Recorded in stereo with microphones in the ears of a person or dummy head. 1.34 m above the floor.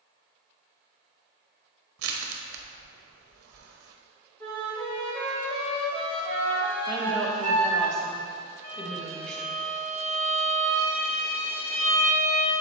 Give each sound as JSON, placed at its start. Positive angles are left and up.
{"t": 2.0, "sound": "crushing", "side_deg": -85, "distance_m": 0.8}
{"t": 4.4, "sound": "a flute", "side_deg": 10, "distance_m": 1.5}
{"t": 6.9, "sound": "a woman speaking", "side_deg": 5, "distance_m": 1.3}
{"t": 8.6, "sound": "a violin", "side_deg": 20, "distance_m": 0.6}